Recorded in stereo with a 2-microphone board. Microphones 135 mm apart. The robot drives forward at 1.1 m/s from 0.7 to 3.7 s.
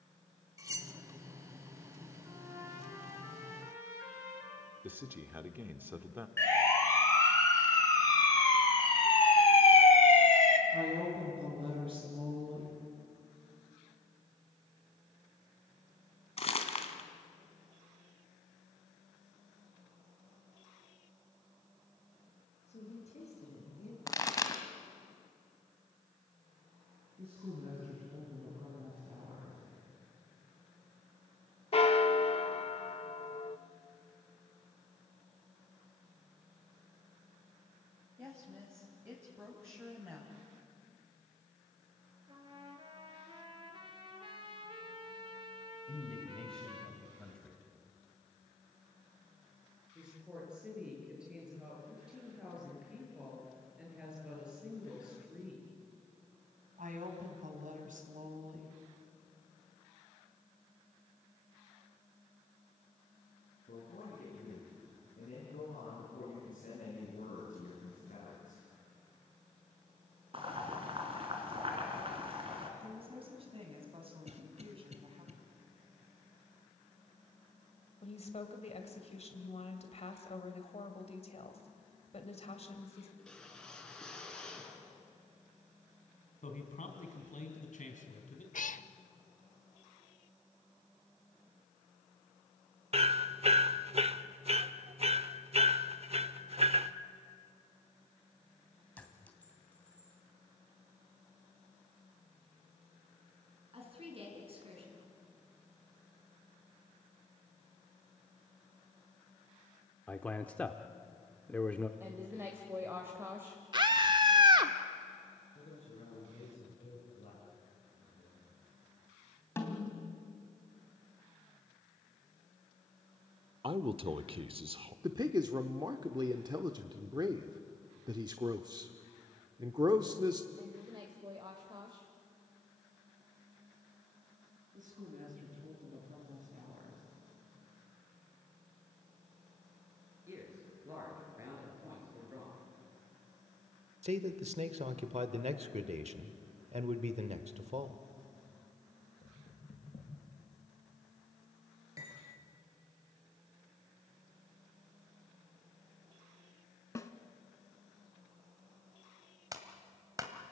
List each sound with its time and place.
0.6 s cutlery clinking: 25° right (ahead or behind), 1.2 m; by 0.9 s 30° right (ahead or behind), 1.0 m
2.2 s a trumpet: 25° right (ahead or behind), 3.5 m; by 4.7 s 15° right (ahead or behind), 5 m
4.8 s a man speaking: 15° right (ahead or behind), 1.2 m
6.4 s a siren: 20° left (ahead or behind), 6 m; by 10.6 s 60° left (ahead or behind), 2 m
10.7 s a woman speaking: 40° right (ahead or behind), 7.5 m
16.4 s crumpling: 50° left (ahead or behind), 2.0 m
22.7 s a woman speaking: 55° left (ahead or behind), 6.5 m
24.1 s a pop: 25° left (ahead or behind), 1.7 m
27.2 s a woman speaking: 50° right (ahead or behind), 6.5 m
31.7 s a bell: 45° left (ahead or behind), 1.0 m
38.2 s a woman speaking: 20° right (ahead or behind), 3.5 m
42.3 s a trumpet: 40° right (ahead or behind), 2.5 m
45.9 s a man speaking: 5° left (ahead or behind), 3 m
50.0 s a woman speaking: 10° right (ahead or behind), 9.5 m
56.8 s a woman speaking: 75° right (ahead or behind), 4 m
63.7 s a man speaking: 80° left, 6.5 m
70.3 s boiling: 45° right (ahead or behind), 3.5 m
72.8 s a woman speaking: 45° right (ahead or behind), 4.5 m
74.2 s a cough: 55° right (ahead or behind), 2.5 m
78.0 s a woman speaking: 55° left (ahead or behind), 2.5 m
83.2 s a whoosh: 5° left (ahead or behind), 4 m
86.4 s a man speaking: 70° left (ahead or behind), 3.5 m
88.5 s a cat meowing: 70° left (ahead or behind), 0.7 m
92.9 s hammering: 50° right (ahead or behind), 0.7 m
99.0 s a clink: 10° left (ahead or behind), 2.5 m
103.7 s a woman speaking: 45° right (ahead or behind), 5.5 m
110.1 s a man speaking: 10° left (ahead or behind), 0.9 m
112.0 s a woman speaking: 15° right (ahead or behind), 2.0 m
113.7 s a scream: 35° right (ahead or behind), 0.8 m
115.5 s a man speaking: 50° left (ahead or behind), 7.5 m
119.6 s a snare drum: 15° left (ahead or behind), 3 m
123.6 s a man speaking: 40° right (ahead or behind), 0.9 m
125.0 s a man speaking: 30° right (ahead or behind), 0.8 m
130.6 s a woman speaking: 35° right (ahead or behind), 1.9 m
134.7 s a woman speaking: 75° right (ahead or behind), 6.5 m
140.3 s a man speaking: 25° right (ahead or behind), 7.5 m
144.0 s a man speaking: 55° right (ahead or behind), 1.2 m
149.2 s knocking: 80° left, 7 m
152.0 s cutlery clinking: 25° right (ahead or behind), 6 m
156.9 s a snare drum: 20° left (ahead or behind), 1.2 m
159.5 s a clap: 30° right (ahead or behind), 2.5 m